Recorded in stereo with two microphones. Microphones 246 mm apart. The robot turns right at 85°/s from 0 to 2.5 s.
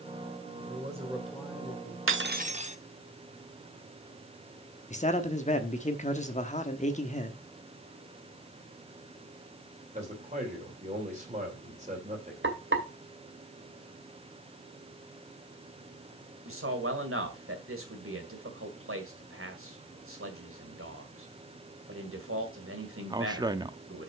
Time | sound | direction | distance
0.7 | a man speaking | 50° right | 2.5 m
2.1 | cutlery clinking | 70° right | 0.8 m
4.9 | a man speaking | 30° left (ahead or behind) | 1.0 m
9.9 | a man speaking | 30° right (ahead or behind) | 2.5 m
12.4 | frying | 50° right (ahead or behind) | 2 m
16.4 | a man speaking | 60° right (ahead or behind) | 2 m
23.1 | a man speaking | 15° right (ahead or behind) | 0.6 m